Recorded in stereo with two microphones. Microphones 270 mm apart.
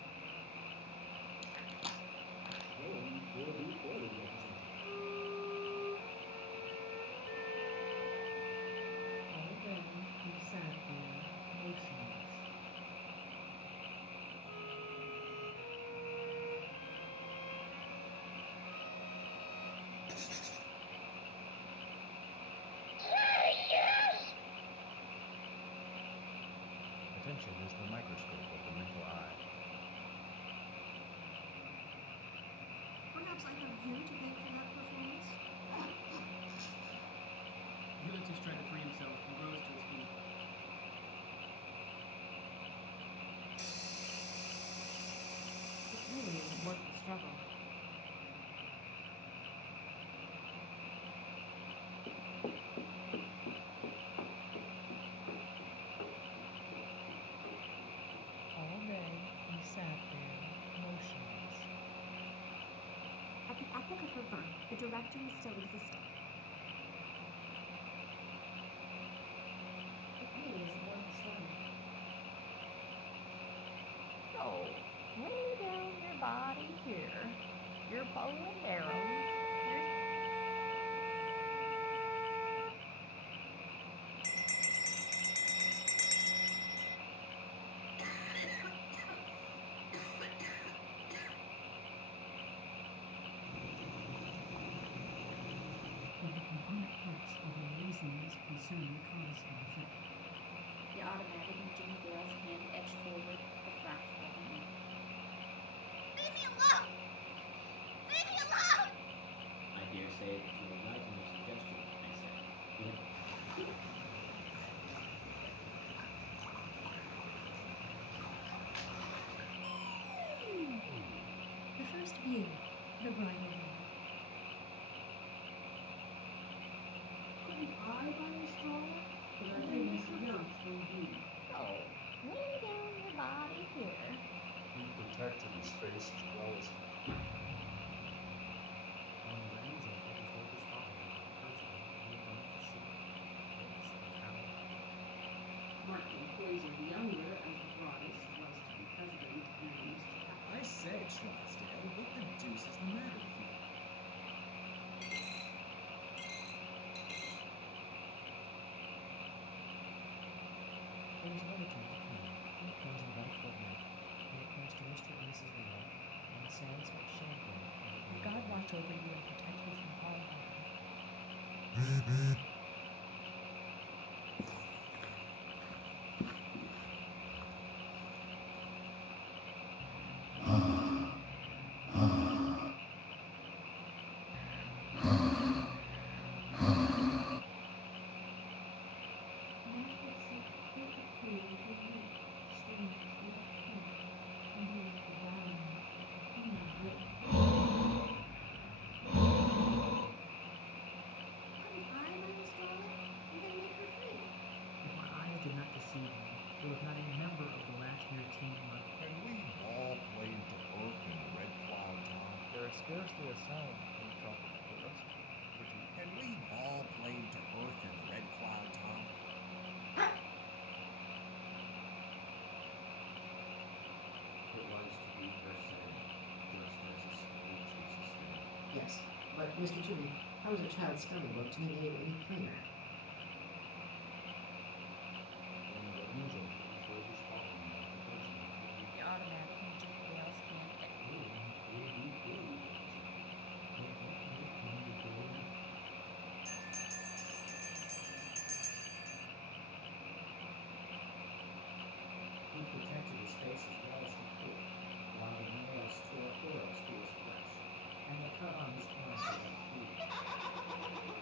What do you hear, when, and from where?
1.4 s crushing: 20° right (ahead or behind), 2.5 m
2.8 s a man speaking: 25° right (ahead or behind), 8 m
4.8 s a violin: 5° left (ahead or behind), 9 m
7.2 s a flute: 55° left (ahead or behind), 4 m
9.3 s a woman speaking: 15° right (ahead or behind), 5 m
14.4 s a violin: 85° right, 7 m
20.1 s writing: 40° right (ahead or behind), 4 m
23.0 s a scream: 30° left (ahead or behind), 1.3 m
27.1 s a man speaking: 5° left (ahead or behind), 1.0 m
33.1 s a woman speaking: 60° right (ahead or behind), 1.8 m
35.7 s a zipper: 75° left (ahead or behind), 4.5 m
38.0 s a man speaking: 55° left (ahead or behind), 2 m
43.5 s a hiss: 40° left (ahead or behind), 3 m
45.9 s a woman speaking: 5° left (ahead or behind), 2.5 m
52.1 s running footsteps: 10° left (ahead or behind), 1.5 m; by 58.5 s 60° left (ahead or behind), 6.5 m
58.6 s a woman speaking: 25° left (ahead or behind), 1.2 m
63.5 s a woman speaking: 10° left (ahead or behind), 2.5 m
70.2 s a woman speaking: 25° right (ahead or behind), 6.5 m
74.3 s a woman speaking: 10° left (ahead or behind), 1.1 m
78.9 s a flute: 10° right (ahead or behind), 0.5 m
84.2 s a bell: 80° right, 1.0 m
88.0 s a cough: 50° right (ahead or behind), 3 m
93.5 s boiling: 25° left (ahead or behind), 1.1 m
96.2 s a man speaking: 55° right (ahead or behind), 1.8 m
101.0 s a woman speaking: centre (ahead or behind), 4.5 m
106.2 s a shout: 40° left (ahead or behind), 1.5 m
109.8 s a man speaking: 20° left (ahead or behind), 3.5 m
113.1 s a bird: 85° right, 4.5 m
119.6 s crushing: 25° right (ahead or behind), 0.9 m
121.8 s a woman speaking: 45° left (ahead or behind), 1.8 m
127.4 s a woman speaking: 80° right, 8 m
129.4 s a woman speaking: 55° right (ahead or behind), 6 m
131.5 s a woman speaking: 15° left (ahead or behind), 1.2 m
134.7 s a man speaking: centre (ahead or behind), 10 m
137.1 s an explosion: 25° right (ahead or behind), 6.5 m
139.2 s a man speaking: 10° left (ahead or behind), 3 m
145.8 s a woman speaking: 60° right (ahead or behind), 7 m
150.4 s a man speaking: 35° left (ahead or behind), 3 m
155.0 s a dropped coin: centre (ahead or behind), 4.5 m
161.2 s a man speaking: 25° left (ahead or behind), 1.4 m
168.1 s a woman speaking: 35° right (ahead or behind), 1.1 m
171.7 s a phone buzzing: 10° right (ahead or behind), 0.9 m
174.4 s footsteps: 5° left (ahead or behind), 0.6 m; by 179.1 s 75° left (ahead or behind), 4.5 m
179.8 s breathing: 25° right (ahead or behind), 4 m
184.3 s breathing: centre (ahead or behind), 0.9 m
189.7 s a woman speaking: 80° right, 7.5 m
196.6 s breathing: 55° right (ahead or behind), 3 m
201.6 s a woman speaking: 30° left (ahead or behind), 2.5 m
204.8 s a man speaking: 65° left (ahead or behind), 3.5 m
209.0 s a man speaking: 30° left (ahead or behind), 1.2 m
212.5 s a man speaking: 5° right (ahead or behind), 0.9 m
216.0 s a man speaking: 35° right (ahead or behind), 1.1 m
220.0 s a dog barking: 40° left (ahead or behind), 1.0 m
224.5 s a man speaking: 70° left (ahead or behind), 4.5 m
228.7 s a man speaking: 80° right, 9.5 m
235.7 s a man speaking: 25° left (ahead or behind), 6 m
238.9 s a woman speaking: 40° right (ahead or behind), 1.2 m
241.0 s a man speaking: 70° right (ahead or behind), 5 m
246.4 s a bell: 80° right, 7 m
252.5 s a man speaking: 65° right (ahead or behind), 4 m
259.0 s laughter: centre (ahead or behind), 9 m